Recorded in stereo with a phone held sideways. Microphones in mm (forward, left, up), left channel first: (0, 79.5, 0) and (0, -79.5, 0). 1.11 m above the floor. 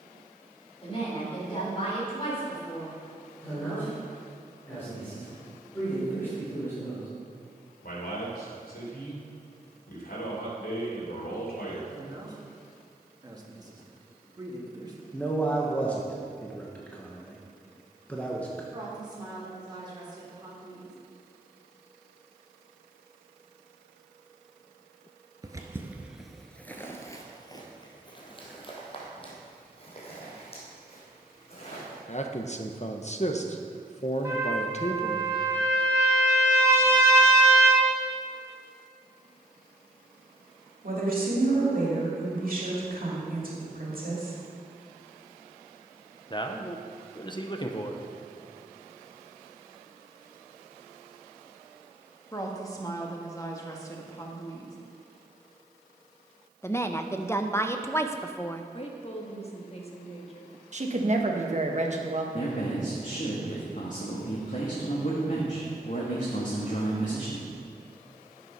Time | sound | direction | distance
0.8 | a woman speaking | 35° left (ahead or behind) | 4 m
3.4 | a man speaking | 15° left (ahead or behind) | 4 m
7.8 | a man speaking | 80° left | 3 m
11.9 | a man speaking | 25° right (ahead or behind) | 1.7 m
15.1 | a man speaking | 10° left (ahead or behind) | 1.1 m
18.7 | a woman speaking | 25° right (ahead or behind) | 3 m
25.4 | footsteps | 25° right (ahead or behind) | 1.1 m
32.1 | a man speaking | 45° left (ahead or behind) | 0.8 m
34.2 | a trumpet | 15° right (ahead or behind) | 2.5 m
40.8 | a woman speaking | 65° right (ahead or behind) | 2.5 m
46.3 | a man speaking | 30° left (ahead or behind) | 0.8 m
52.3 | a woman speaking | 20° left (ahead or behind) | 1.5 m
56.6 | a woman speaking | 15° left (ahead or behind) | 0.6 m
58.7 | a woman speaking | 40° left (ahead or behind) | 1.4 m
60.7 | a woman speaking | 50° right (ahead or behind) | 1.2 m
62.3 | a man speaking | 55° left (ahead or behind) | 1.4 m